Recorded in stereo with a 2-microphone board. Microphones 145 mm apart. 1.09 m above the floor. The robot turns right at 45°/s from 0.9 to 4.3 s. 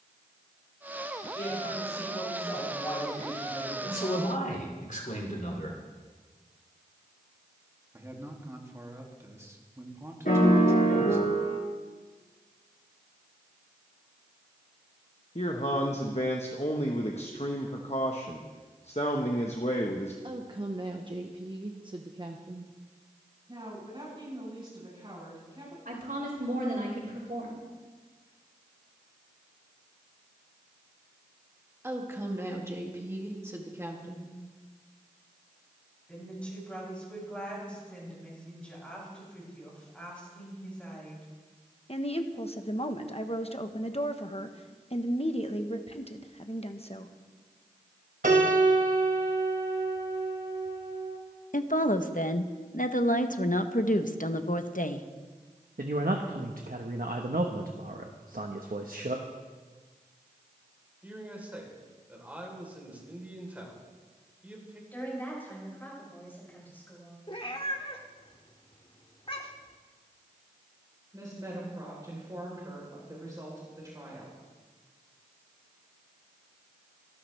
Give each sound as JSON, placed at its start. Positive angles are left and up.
{"t": 1.4, "sound": "a man speaking", "azimuth_deg": 85, "distance_m": 7.5}
{"t": 3.8, "sound": "a man speaking", "side_deg": 80, "distance_m": 2.5}
{"t": 7.9, "sound": "a man speaking", "side_deg": -20, "distance_m": 2.5}
{"t": 10.2, "sound": "a piano", "side_deg": 65, "distance_m": 3.5}
{"t": 15.3, "sound": "a man speaking", "side_deg": 50, "distance_m": 1.1}
{"t": 20.2, "sound": "a woman speaking", "side_deg": -35, "distance_m": 1.0}
{"t": 23.5, "sound": "a woman speaking", "side_deg": -30, "distance_m": 9.0}
{"t": 25.9, "sound": "a woman speaking", "side_deg": -85, "distance_m": 5.0}
{"t": 31.8, "sound": "a woman speaking", "side_deg": -20, "distance_m": 2.5}
{"t": 36.1, "sound": "a woman speaking", "side_deg": 5, "distance_m": 7.5}
{"t": 41.9, "sound": "a woman speaking", "side_deg": 45, "distance_m": 1.1}
{"t": 48.2, "sound": "a piano", "side_deg": -75, "distance_m": 2.5}
{"t": 51.5, "sound": "a woman speaking", "side_deg": 65, "distance_m": 0.9}
{"t": 55.8, "sound": "a man speaking", "side_deg": -75, "distance_m": 1.2}
{"t": 61.0, "sound": "a man speaking", "side_deg": -10, "distance_m": 3.5}
{"t": 64.9, "sound": "a woman speaking", "side_deg": 15, "distance_m": 6.5}
{"t": 67.3, "sound": "a cat meowing", "side_deg": 40, "distance_m": 1.3}
{"t": 71.1, "sound": "a woman speaking", "side_deg": -25, "distance_m": 3.5}